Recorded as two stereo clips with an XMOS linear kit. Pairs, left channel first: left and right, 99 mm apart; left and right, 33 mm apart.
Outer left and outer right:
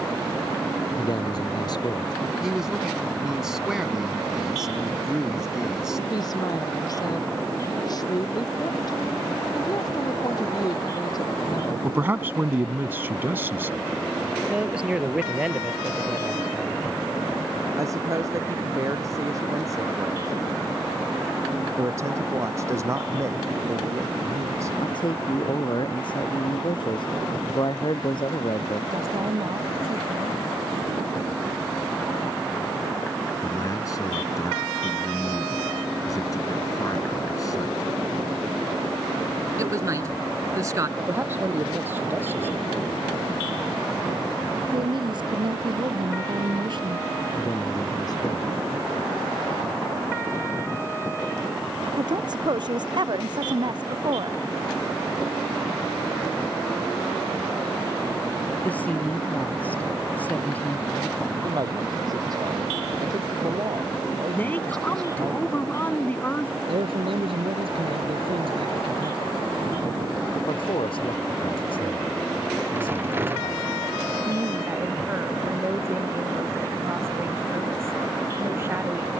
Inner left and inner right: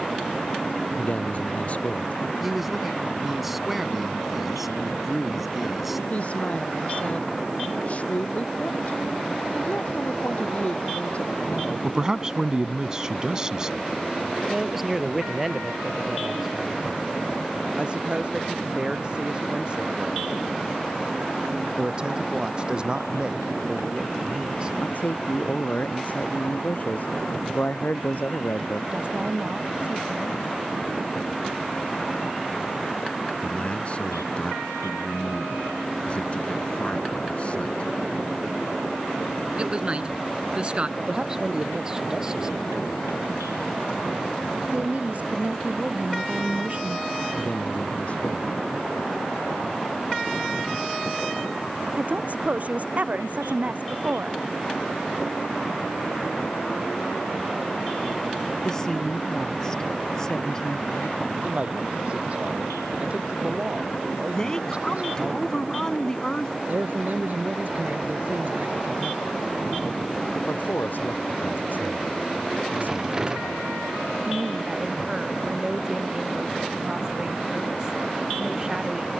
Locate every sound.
1.0 s a man speaking: 45° left (ahead or behind)
2.4 s a man speaking: 5° right (ahead or behind)
6.1 s a woman speaking: 45° left (ahead or behind)
11.8 s a man speaking: 20° right (ahead or behind)
14.5 s a man speaking: 10° right (ahead or behind)
17.8 s a woman speaking: 35° right (ahead or behind)
21.8 s a man speaking: 30° right (ahead or behind)
24.8 s a man speaking: 55° left (ahead or behind)
28.9 s a woman speaking: 40° right (ahead or behind)
33.4 s a man speaking: 40° left (ahead or behind)
39.6 s a man speaking: 35° right (ahead or behind)
41.0 s a man speaking: 20° right (ahead or behind)
44.7 s a woman speaking: 55° right (ahead or behind)
47.4 s a man speaking: 45° left (ahead or behind)
52.0 s a woman speaking: 50° right (ahead or behind)
58.6 s a woman speaking: 20° left (ahead or behind)
61.4 s a man speaking: 40° right (ahead or behind)
64.3 s a woman speaking: 20° left (ahead or behind)
66.7 s a man speaking: 65° right (ahead or behind)
70.4 s a man speaking: 65° left (ahead or behind)
72.7 s a rattle: 20° right (ahead or behind)
74.3 s a woman speaking: 25° right (ahead or behind)